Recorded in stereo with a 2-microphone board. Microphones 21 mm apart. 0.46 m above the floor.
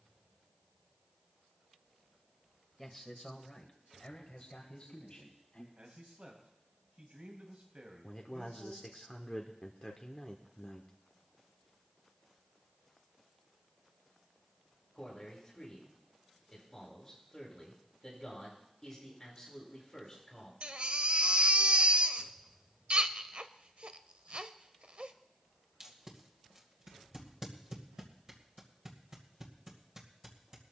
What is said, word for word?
Yes, it's all right. Eric has got his commission. And as he slept, he dreamed of his fairy. When it was the six hundred thirty-ninth night. Corollary three. It follows, thirdly, that God is the absolutely first cause.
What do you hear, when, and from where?
2.8 s a man speaking: 10° left (ahead or behind), 1.6 m; by 5.7 s 75° left (ahead or behind), 2.5 m
5.8 s a man speaking: 65° right (ahead or behind), 2.5 m
8.0 s a man speaking: 30° left (ahead or behind), 1.1 m
14.9 s a man speaking: 25° left (ahead or behind), 7 m
20.6 s a baby crying: 75° right (ahead or behind), 0.7 m
25.8 s tape being pulled: 30° right (ahead or behind), 2 m